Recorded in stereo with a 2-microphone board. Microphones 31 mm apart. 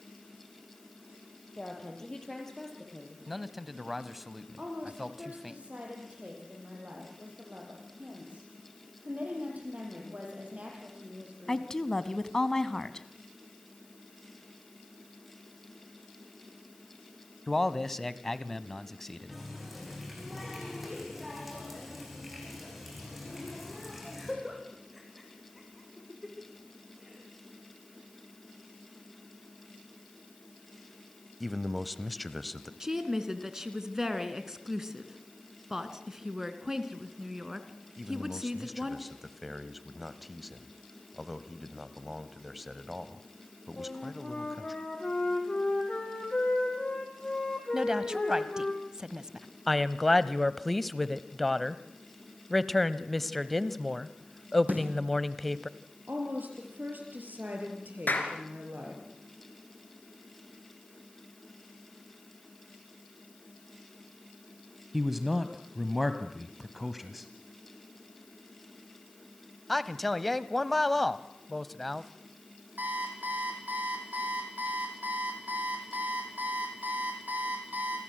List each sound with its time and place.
1.6 s a woman speaking: 25° left (ahead or behind), 6.5 m; by 3.2 s 10° left (ahead or behind), 5.5 m
3.3 s a man speaking: 10° right (ahead or behind), 1.5 m
4.6 s a woman speaking: 50° right (ahead or behind), 9 m
11.5 s a woman speaking: 20° left (ahead or behind), 1.5 m
17.5 s a man speaking: 10° left (ahead or behind), 1.3 m
19.3 s a running tap: 5° right (ahead or behind), 8.5 m
24.4 s a giggle: 5° right (ahead or behind), 6.5 m
31.4 s a man speaking: 5° left (ahead or behind), 1.0 m
32.8 s a woman speaking: 20° right (ahead or behind), 2.5 m
38.0 s a man speaking: 5° right (ahead or behind), 1.6 m
43.8 s a flute: 30° left (ahead or behind), 4.5 m
47.7 s a woman speaking: 20° right (ahead or behind), 1.4 m
49.7 s a woman speaking: 10° left (ahead or behind), 1.0 m
54.7 s a snare drum: 85° right, 4.5 m
56.1 s a woman speaking: 75° right (ahead or behind), 6 m
58.1 s a clap: 65° left (ahead or behind), 4 m
64.9 s a man speaking: 5° right (ahead or behind), 1.2 m
69.7 s a man speaking: 5° left (ahead or behind), 1.1 m
72.8 s an alarm clock: 80° right, 5.5 m